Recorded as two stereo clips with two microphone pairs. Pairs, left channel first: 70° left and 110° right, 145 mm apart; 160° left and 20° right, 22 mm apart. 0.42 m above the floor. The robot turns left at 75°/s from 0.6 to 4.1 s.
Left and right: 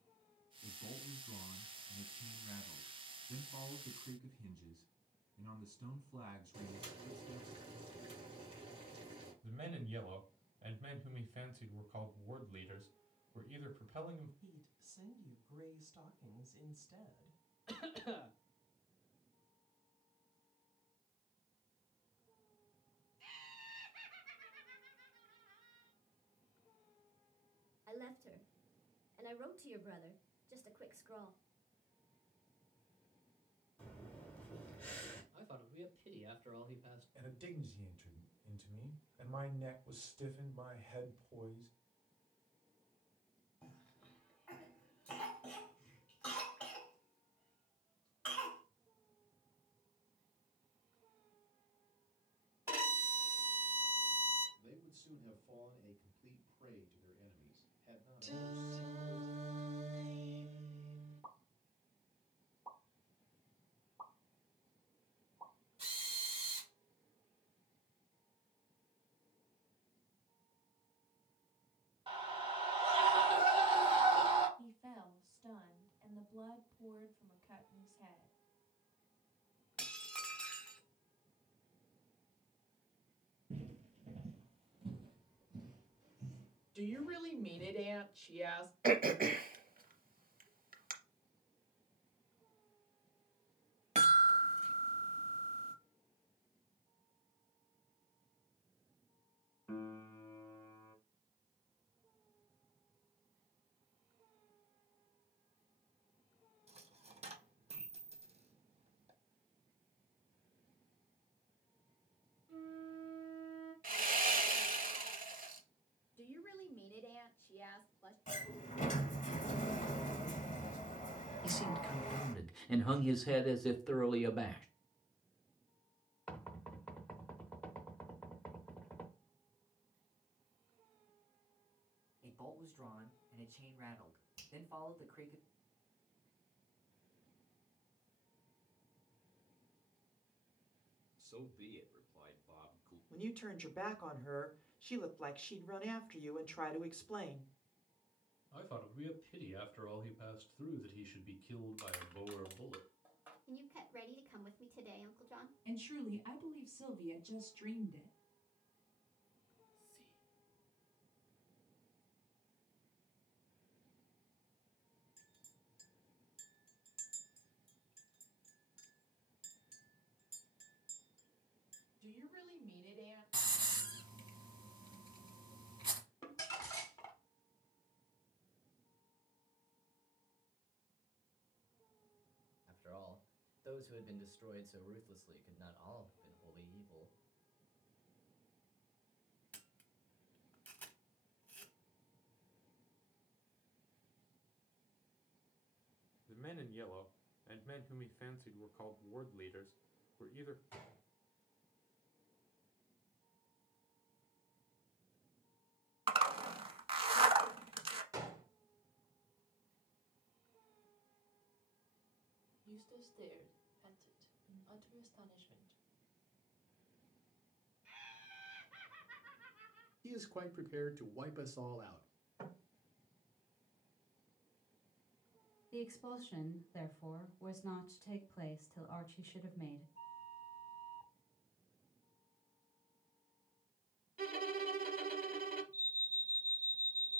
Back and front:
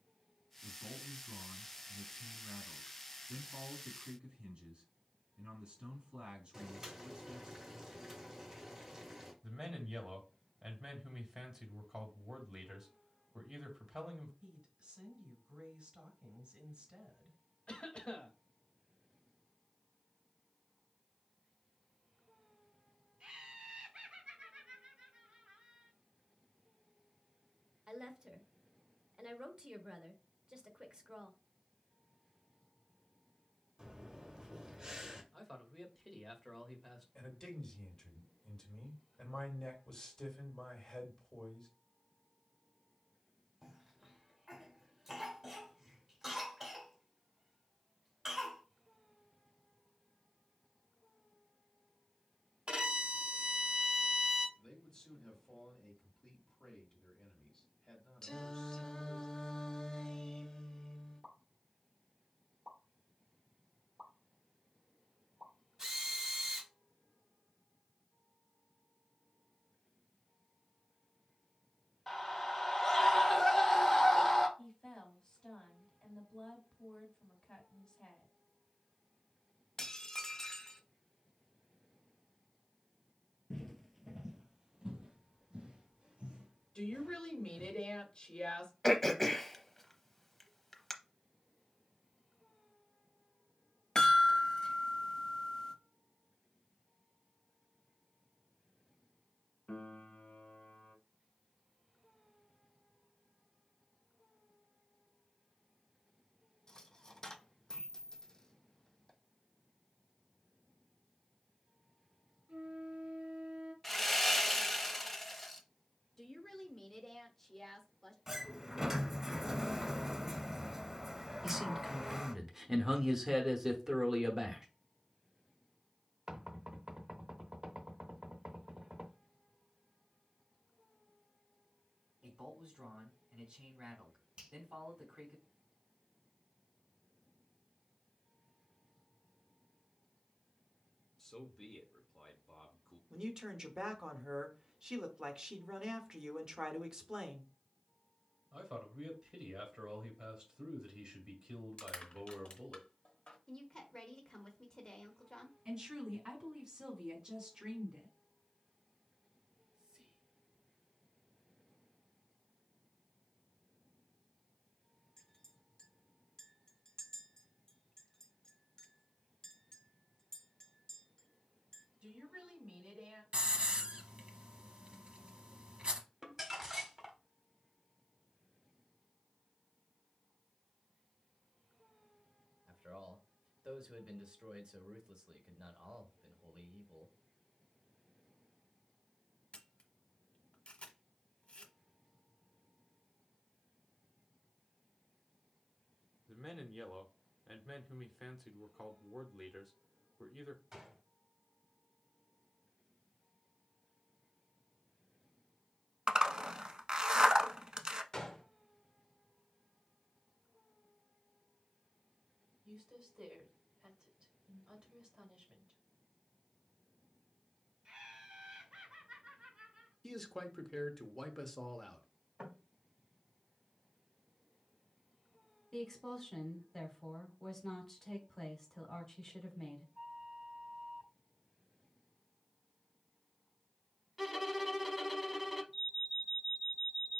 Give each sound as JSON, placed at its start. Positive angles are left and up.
{"t": 0.6, "sound": "a man speaking", "azimuth_deg": -150, "distance_m": 3.0}
{"t": 6.5, "sound": "boiling", "azimuth_deg": -80, "distance_m": 1.5}
{"t": 9.4, "sound": "a man speaking", "azimuth_deg": -85, "distance_m": 1.6}
{"t": 14.4, "sound": "a woman speaking", "azimuth_deg": -45, "distance_m": 2.5}
{"t": 17.7, "sound": "a cough", "azimuth_deg": 155, "distance_m": 1.5}
{"t": 23.2, "sound": "laughter", "azimuth_deg": -20, "distance_m": 2.5}
{"t": 27.9, "sound": "a woman speaking", "azimuth_deg": -45, "distance_m": 1.0}
{"t": 33.8, "sound": "breathing", "azimuth_deg": 0, "distance_m": 1.3}
{"t": 35.3, "sound": "a man speaking", "azimuth_deg": -120, "distance_m": 1.2}
{"t": 37.1, "sound": "a man speaking", "azimuth_deg": -155, "distance_m": 1.9}
{"t": 43.6, "sound": "a cough", "azimuth_deg": 15, "distance_m": 1.3}
{"t": 52.7, "sound": "a violin", "azimuth_deg": -40, "distance_m": 2.5}
{"t": 54.6, "sound": "a man speaking", "azimuth_deg": -160, "distance_m": 1.6}
{"t": 58.2, "sound": "singing", "azimuth_deg": -150, "distance_m": 0.6}
{"t": 61.2, "sound": "a pop", "azimuth_deg": -35, "distance_m": 1.6}
{"t": 65.8, "sound": "a drill", "azimuth_deg": -80, "distance_m": 2.0}
{"t": 72.1, "sound": "a scream", "azimuth_deg": -135, "distance_m": 1.6}
{"t": 74.6, "sound": "a woman speaking", "azimuth_deg": -170, "distance_m": 2.0}
{"t": 79.8, "sound": "dishes clattering", "azimuth_deg": 135, "distance_m": 0.7}
{"t": 83.5, "sound": "footsteps", "azimuth_deg": -140, "distance_m": 0.5}
{"t": 86.8, "sound": "a woman speaking", "azimuth_deg": 160, "distance_m": 1.2}
{"t": 88.8, "sound": "throat clearing", "azimuth_deg": -125, "distance_m": 0.7}
{"t": 94.0, "sound": "a chime", "azimuth_deg": -150, "distance_m": 1.0}
{"t": 99.7, "sound": "a piano", "azimuth_deg": 140, "distance_m": 0.9}
{"t": 106.7, "sound": "a dropped coin", "azimuth_deg": -150, "distance_m": 0.8}
{"t": 112.5, "sound": "a flute", "azimuth_deg": -30, "distance_m": 1.9}
{"t": 113.8, "sound": "sawing", "azimuth_deg": -125, "distance_m": 0.9}
{"t": 116.2, "sound": "a woman speaking", "azimuth_deg": 110, "distance_m": 0.9}
{"t": 118.3, "sound": "a sliding door", "azimuth_deg": 40, "distance_m": 0.7}
{"t": 121.4, "sound": "a man speaking", "azimuth_deg": -5, "distance_m": 1.0}
{"t": 126.3, "sound": "knocking", "azimuth_deg": -5, "distance_m": 0.7}
{"t": 132.2, "sound": "a man speaking", "azimuth_deg": -40, "distance_m": 2.5}
{"t": 134.4, "sound": "a finger snap", "azimuth_deg": -55, "distance_m": 2.0}
{"t": 141.2, "sound": "a man speaking", "azimuth_deg": -150, "distance_m": 0.8}
{"t": 143.1, "sound": "a man speaking", "azimuth_deg": 0, "distance_m": 0.8}
{"t": 148.5, "sound": "a man speaking", "azimuth_deg": -10, "distance_m": 1.7}
{"t": 151.8, "sound": "crushing", "azimuth_deg": 170, "distance_m": 1.0}
{"t": 153.5, "sound": "a woman speaking", "azimuth_deg": 175, "distance_m": 1.4}
{"t": 155.7, "sound": "a woman speaking", "azimuth_deg": -75, "distance_m": 2.0}
{"t": 159.4, "sound": "whispering", "azimuth_deg": -20, "distance_m": 1.7}
{"t": 165.2, "sound": "a clink", "azimuth_deg": -160, "distance_m": 1.0}
{"t": 172.0, "sound": "a woman speaking", "azimuth_deg": -45, "distance_m": 2.5}
{"t": 173.3, "sound": "a hiss", "azimuth_deg": -50, "distance_m": 0.9}
{"t": 176.2, "sound": "crumpling", "azimuth_deg": 35, "distance_m": 1.2}
{"t": 182.7, "sound": "a man speaking", "azimuth_deg": -45, "distance_m": 1.1}
{"t": 189.5, "sound": "a camera shutter", "azimuth_deg": 145, "distance_m": 0.9}
{"t": 196.3, "sound": "a man speaking", "azimuth_deg": 65, "distance_m": 0.8}
{"t": 200.7, "sound": "a gunshot", "azimuth_deg": 10, "distance_m": 1.5}
{"t": 206.1, "sound": "a zipper", "azimuth_deg": -65, "distance_m": 0.5}
{"t": 208.1, "sound": "a gunshot", "azimuth_deg": -170, "distance_m": 0.9}
{"t": 212.7, "sound": "a woman speaking", "azimuth_deg": -60, "distance_m": 2.0}
{"t": 217.8, "sound": "laughter", "azimuth_deg": -30, "distance_m": 1.5}
{"t": 220.0, "sound": "a man speaking", "azimuth_deg": -155, "distance_m": 0.8}
{"t": 222.4, "sound": "knocking", "azimuth_deg": -50, "distance_m": 1.6}
{"t": 225.7, "sound": "a woman speaking", "azimuth_deg": 105, "distance_m": 1.2}
{"t": 229.9, "sound": "a flute", "azimuth_deg": -65, "distance_m": 1.8}
{"t": 234.2, "sound": "a violin", "azimuth_deg": -105, "distance_m": 0.7}
{"t": 235.7, "sound": "an alarm", "azimuth_deg": -90, "distance_m": 2.0}